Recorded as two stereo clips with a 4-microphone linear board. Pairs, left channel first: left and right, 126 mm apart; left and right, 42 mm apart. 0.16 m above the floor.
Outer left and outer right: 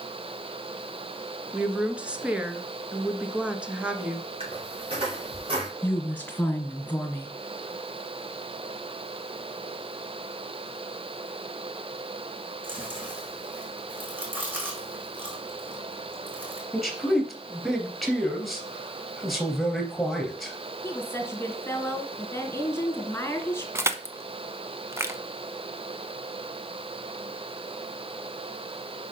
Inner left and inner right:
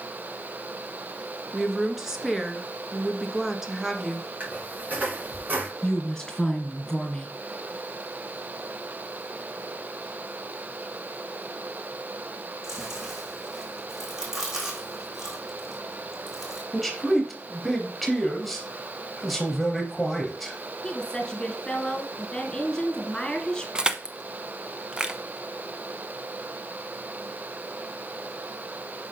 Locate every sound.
1.5 s a woman speaking: 10° right (ahead or behind), 1.6 m
4.4 s a squeak: 45° right (ahead or behind), 5 m
5.8 s a woman speaking: 15° left (ahead or behind), 2.5 m
12.6 s chewing: 15° right (ahead or behind), 4.5 m
16.7 s a man speaking: centre (ahead or behind), 3 m
20.8 s a woman speaking: 20° left (ahead or behind), 2 m
23.8 s crushing: 20° right (ahead or behind), 0.8 m